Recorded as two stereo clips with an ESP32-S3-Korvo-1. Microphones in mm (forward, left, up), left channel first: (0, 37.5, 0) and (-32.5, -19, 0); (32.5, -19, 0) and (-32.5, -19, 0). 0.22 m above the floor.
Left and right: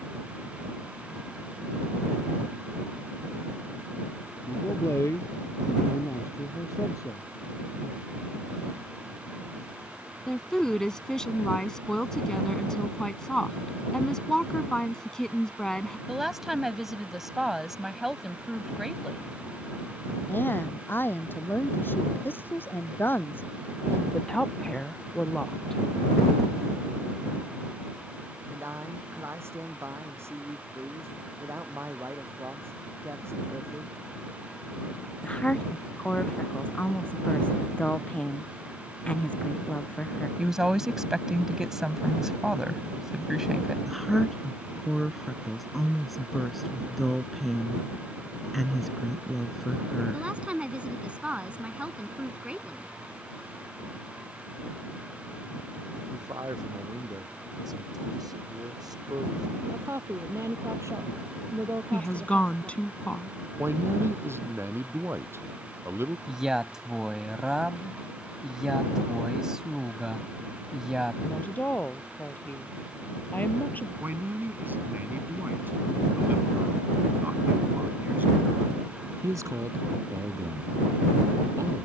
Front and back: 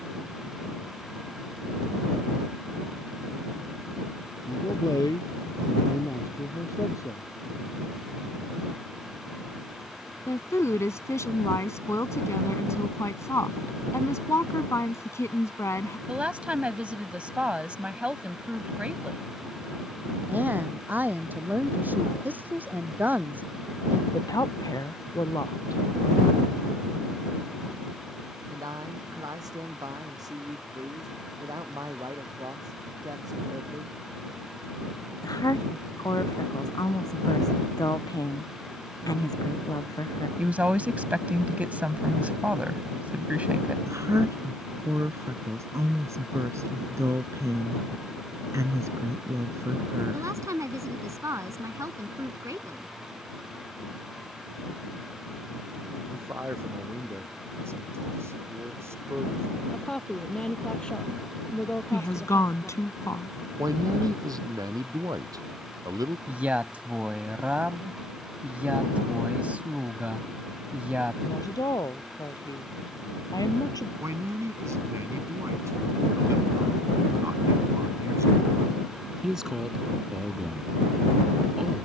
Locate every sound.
4.5 s a man speaking: 5° left; by 7.3 s 35° left
10.3 s a woman speaking: 20° right
16.1 s a woman speaking: 165° left
20.3 s a woman speaking: 120° left
24.1 s a woman speaking: 20° right
28.5 s a man speaking: 170° right
35.2 s a woman speaking: 10° right
40.4 s a woman speaking: 170° left
43.9 s a woman speaking: 150° left
50.1 s a woman speaking: 170° left
56.1 s a man speaking: 130° right
59.7 s a woman speaking: 75° right
61.9 s a woman speaking: 5° right
63.6 s a man speaking: 170° right
66.3 s a man speaking: 175° left
71.2 s a woman speaking: 5° right
74.0 s a man speaking: 170° right
79.2 s a man speaking: 100° right